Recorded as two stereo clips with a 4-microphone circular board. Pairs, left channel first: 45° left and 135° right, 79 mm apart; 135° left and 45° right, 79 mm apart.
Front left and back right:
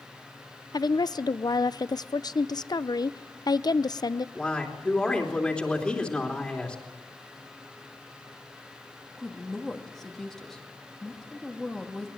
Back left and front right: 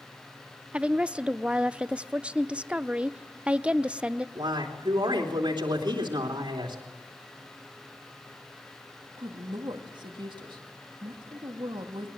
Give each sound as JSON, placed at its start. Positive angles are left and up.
{"t": 0.7, "sound": "a woman speaking", "azimuth_deg": 30, "distance_m": 0.6}
{"t": 4.3, "sound": "a man speaking", "azimuth_deg": -35, "distance_m": 3.0}
{"t": 9.2, "sound": "a woman speaking", "azimuth_deg": -40, "distance_m": 1.9}